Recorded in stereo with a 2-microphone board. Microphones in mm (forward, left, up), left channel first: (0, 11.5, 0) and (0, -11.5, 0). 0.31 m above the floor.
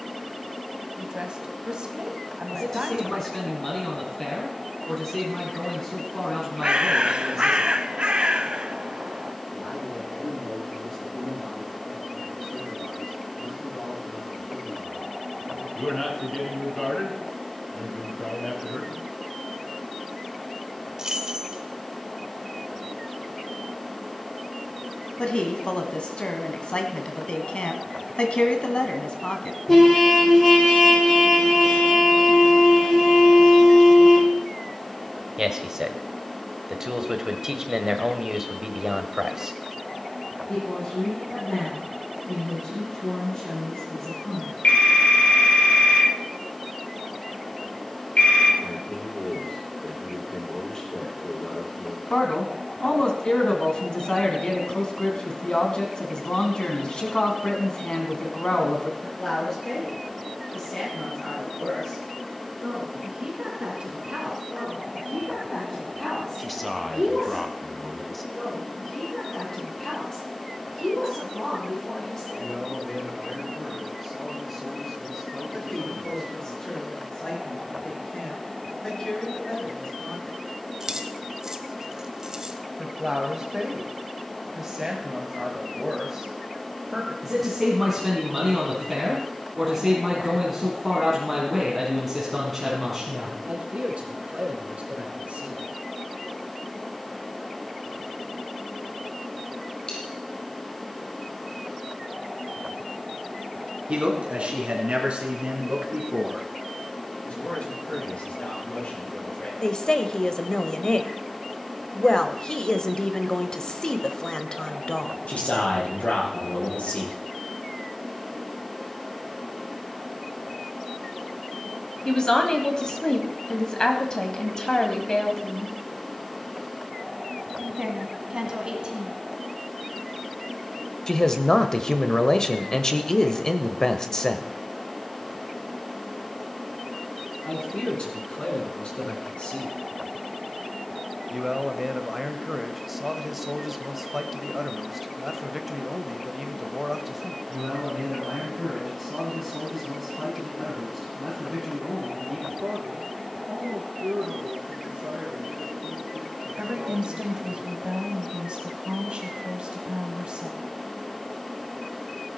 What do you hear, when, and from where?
1.0 s a woman speaking: 40° right (ahead or behind), 2 m
2.5 s a man speaking: 20° left (ahead or behind), 2.5 m
6.6 s a bird: 50° right (ahead or behind), 0.7 m
9.5 s a man speaking: 35° left (ahead or behind), 9 m
15.8 s a man speaking: 20° left (ahead or behind), 4.5 m
21.0 s keys jangling: 30° right (ahead or behind), 0.9 m
25.2 s a woman speaking: 55° left (ahead or behind), 2.0 m
29.7 s a trumpet: 20° left (ahead or behind), 5.5 m
35.4 s a man speaking: 25° right (ahead or behind), 1.6 m
40.5 s a woman speaking: 30° left (ahead or behind), 9 m
44.6 s a phone ringing: 60° left (ahead or behind), 5 m
48.6 s a man speaking: 20° left (ahead or behind), 6.5 m
52.1 s a man speaking: 40° left (ahead or behind), 3 m
59.0 s a woman speaking: 25° left (ahead or behind), 7 m
62.6 s a woman speaking: 40° right (ahead or behind), 3.5 m
64.5 s a woman speaking: 5° left (ahead or behind), 8 m
66.4 s a man speaking: centre (ahead or behind), 1.9 m
68.3 s a woman speaking: 25° left (ahead or behind), 7.5 m
72.3 s a man speaking: 10° left (ahead or behind), 7 m
75.5 s a woman speaking: 35° left (ahead or behind), 5 m
80.8 s keys jangling: 30° right (ahead or behind), 1.1 m
82.8 s a woman speaking: 15° right (ahead or behind), 1.6 m
87.2 s a man speaking: centre (ahead or behind), 3 m
93.5 s a man speaking: 75° right (ahead or behind), 3.5 m
99.9 s a dropped coin: 40° left (ahead or behind), 5 m
103.9 s a man speaking: 60° right (ahead or behind), 3.5 m
107.2 s a man speaking: 65° left (ahead or behind), 8.5 m
109.6 s a woman speaking: 35° left (ahead or behind), 1.2 m
115.3 s a man speaking: 75° left (ahead or behind), 6 m
122.0 s a woman speaking: 35° left (ahead or behind), 2 m
127.6 s a woman speaking: 40° right (ahead or behind), 2.5 m
131.1 s a man speaking: 25° left (ahead or behind), 1.1 m
137.4 s a man speaking: 50° left (ahead or behind), 4 m
141.3 s a man speaking: 5° right (ahead or behind), 1.2 m
147.5 s a man speaking: centre (ahead or behind), 7.5 m
152.6 s a man speaking: 75° right (ahead or behind), 4 m
156.6 s a woman speaking: 50° right (ahead or behind), 2 m